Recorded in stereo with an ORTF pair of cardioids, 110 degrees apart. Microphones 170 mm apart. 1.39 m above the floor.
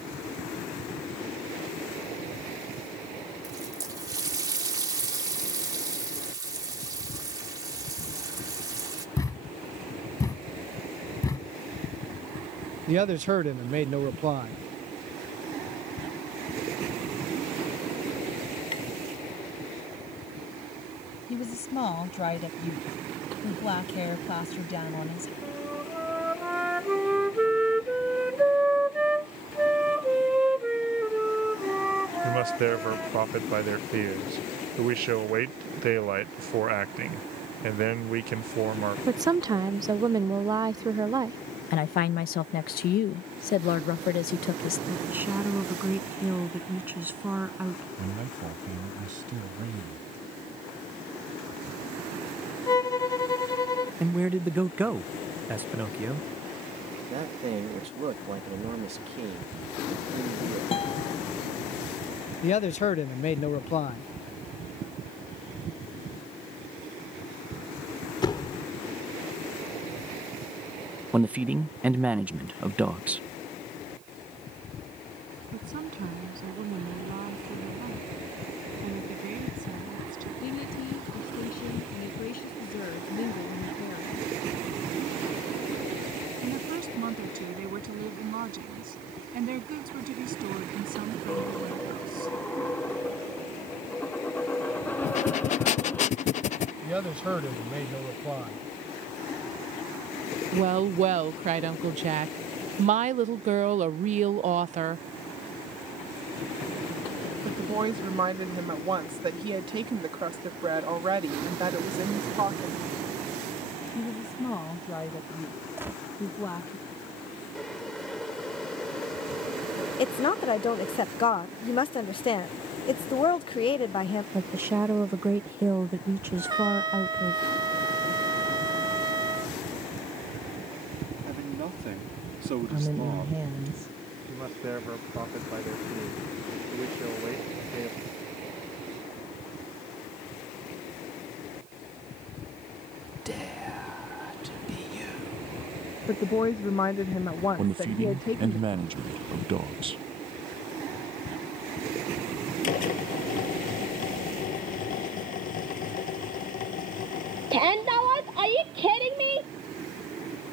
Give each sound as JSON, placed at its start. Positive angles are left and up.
{"t": 3.4, "sound": "a running tap", "azimuth_deg": -25}
{"t": 9.2, "sound": "a thud", "azimuth_deg": 20}
{"t": 12.9, "sound": "a man speaking", "azimuth_deg": -50}
{"t": 18.7, "sound": "tapping", "azimuth_deg": 35}
{"t": 21.3, "sound": "a woman speaking", "azimuth_deg": 40}
{"t": 25.4, "sound": "a flute", "azimuth_deg": -5}
{"t": 32.2, "sound": "a man speaking", "azimuth_deg": -65}
{"t": 39.1, "sound": "a woman speaking", "azimuth_deg": -25}
{"t": 41.7, "sound": "a woman speaking", "azimuth_deg": 70}
{"t": 44.9, "sound": "a woman speaking", "azimuth_deg": -10}
{"t": 48.0, "sound": "a man speaking", "azimuth_deg": -55}
{"t": 52.7, "sound": "a violin", "azimuth_deg": 20}
{"t": 54.0, "sound": "a man speaking", "azimuth_deg": -10}
{"t": 57.1, "sound": "a man speaking", "azimuth_deg": -40}
{"t": 60.7, "sound": "a guitar", "azimuth_deg": 35}
{"t": 62.4, "sound": "a man speaking", "azimuth_deg": 50}
{"t": 68.2, "sound": "a door slam", "azimuth_deg": 30}
{"t": 71.1, "sound": "a man speaking", "azimuth_deg": -10}
{"t": 75.5, "sound": "a woman speaking", "azimuth_deg": -55}
{"t": 80.4, "sound": "a woman speaking", "azimuth_deg": 60}
{"t": 86.4, "sound": "a woman speaking", "azimuth_deg": -60}
{"t": 91.3, "sound": "a dropped coin", "azimuth_deg": 10}
{"t": 95.0, "sound": "breathing", "azimuth_deg": 50}
{"t": 96.8, "sound": "a man speaking", "azimuth_deg": -5}
{"t": 100.5, "sound": "a woman speaking", "azimuth_deg": -50}
{"t": 107.5, "sound": "a woman speaking", "azimuth_deg": -30}
{"t": 114.0, "sound": "a woman speaking", "azimuth_deg": 15}
{"t": 115.8, "sound": "a gunshot", "azimuth_deg": -15}
{"t": 117.5, "sound": "boiling", "azimuth_deg": 5}
{"t": 120.0, "sound": "a woman speaking", "azimuth_deg": 35}
{"t": 124.3, "sound": "a woman speaking", "azimuth_deg": -15}
{"t": 126.4, "sound": "a trumpet", "azimuth_deg": -25}
{"t": 131.3, "sound": "a man speaking", "azimuth_deg": -60}
{"t": 132.7, "sound": "a woman speaking", "azimuth_deg": -15}
{"t": 134.3, "sound": "a man speaking", "azimuth_deg": -20}
{"t": 143.2, "sound": "whispering", "azimuth_deg": 0}
{"t": 146.1, "sound": "a woman speaking", "azimuth_deg": 25}
{"t": 147.6, "sound": "a man speaking", "azimuth_deg": -35}
{"t": 152.6, "sound": "a drill", "azimuth_deg": 60}
{"t": 157.5, "sound": "a shout", "azimuth_deg": -30}